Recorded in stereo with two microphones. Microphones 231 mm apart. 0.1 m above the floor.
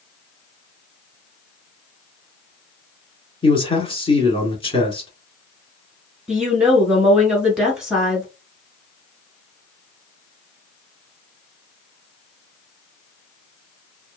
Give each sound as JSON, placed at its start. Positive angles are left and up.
{"t": 3.4, "sound": "a man speaking", "side_deg": 25, "distance_m": 1.2}
{"t": 6.3, "sound": "a woman speaking", "side_deg": -5, "distance_m": 1.2}